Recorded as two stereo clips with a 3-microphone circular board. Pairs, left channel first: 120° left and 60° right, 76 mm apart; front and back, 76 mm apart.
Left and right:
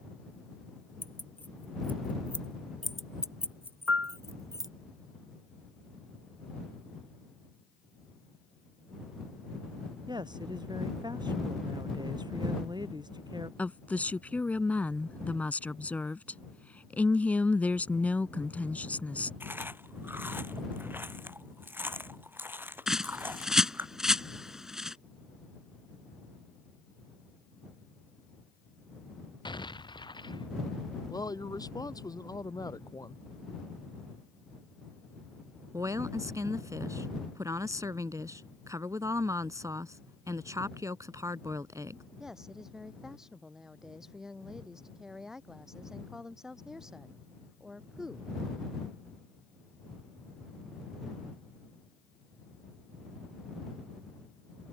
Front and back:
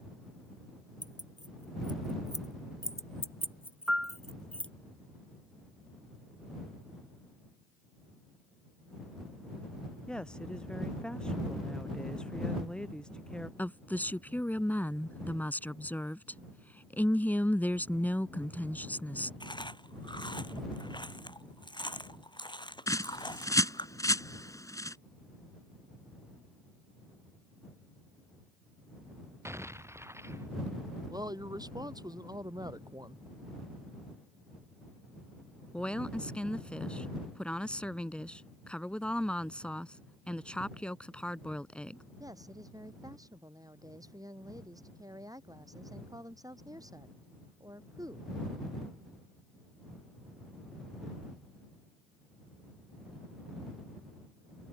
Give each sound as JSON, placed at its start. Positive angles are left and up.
{"t": 1.0, "sound": "keys jangling", "azimuth_deg": 180}
{"t": 3.9, "sound": "a piano", "azimuth_deg": -105}
{"t": 10.1, "sound": "a woman speaking", "azimuth_deg": -80}
{"t": 13.6, "sound": "a woman speaking", "azimuth_deg": 55}
{"t": 19.4, "sound": "chewing", "azimuth_deg": 5}
{"t": 22.9, "sound": "a bird", "azimuth_deg": 20}
{"t": 29.4, "sound": "an explosion", "azimuth_deg": 125}
{"t": 31.1, "sound": "a woman speaking", "azimuth_deg": 150}
{"t": 35.7, "sound": "a woman speaking", "azimuth_deg": -70}
{"t": 42.2, "sound": "a woman speaking", "azimuth_deg": -145}